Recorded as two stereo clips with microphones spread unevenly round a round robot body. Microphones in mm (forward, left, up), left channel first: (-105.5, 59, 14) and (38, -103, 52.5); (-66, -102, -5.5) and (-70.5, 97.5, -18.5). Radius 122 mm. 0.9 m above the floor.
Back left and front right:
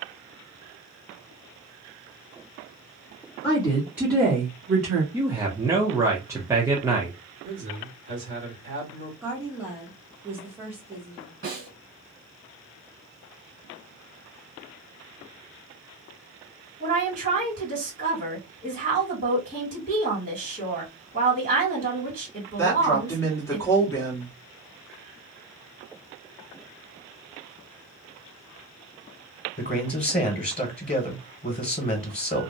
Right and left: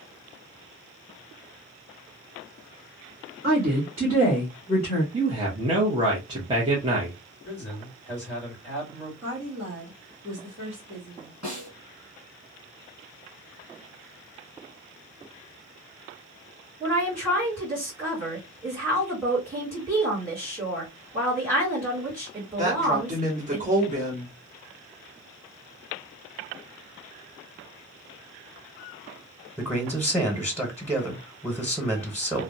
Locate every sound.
3.4 s a woman speaking: 80° left, 1.1 m; by 5.0 s 30° right, 1.3 m
5.1 s a man speaking: 35° left, 0.5 m
7.4 s a man speaking: straight ahead, 1.7 m
9.2 s a woman speaking: 40° left, 0.9 m
11.4 s a snare drum: 5° left, 1.8 m
16.8 s a woman speaking: 15° left, 1.8 m
22.6 s a man speaking: 75° left, 1.1 m
29.6 s a man speaking: 175° right, 0.8 m